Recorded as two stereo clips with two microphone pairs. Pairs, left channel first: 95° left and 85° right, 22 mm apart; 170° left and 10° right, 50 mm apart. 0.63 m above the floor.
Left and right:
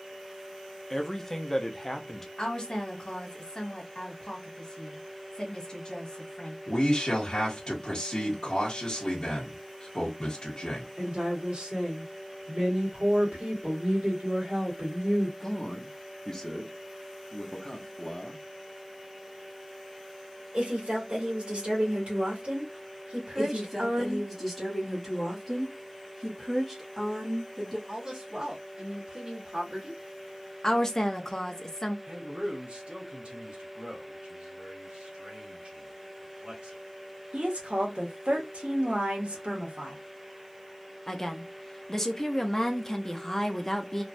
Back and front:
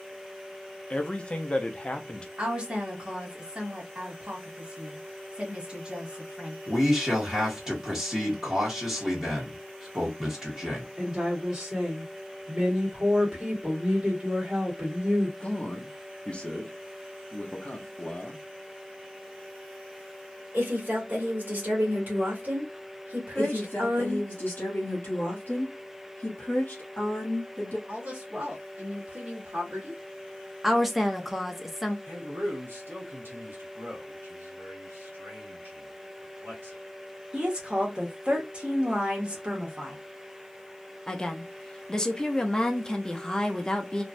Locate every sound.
0.9 s a man speaking: 150° left, 0.5 m
2.4 s a woman speaking: 50° left, 1.4 m
6.7 s a man speaking: 55° left, 1.1 m
11.0 s a woman speaking: 85° right, 1.8 m
15.4 s a man speaking: 155° left, 0.8 m
20.5 s a woman speaking: 65° right, 1.8 m
23.4 s a woman speaking: 165° right, 1.2 m
27.9 s a woman speaking: 60° right, 1.5 m
30.6 s a woman speaking: 65° left, 0.6 m
32.1 s a man speaking: 50° right, 2 m
37.3 s a woman speaking: 80° right, 1.3 m
41.1 s a woman speaking: 120° left, 0.6 m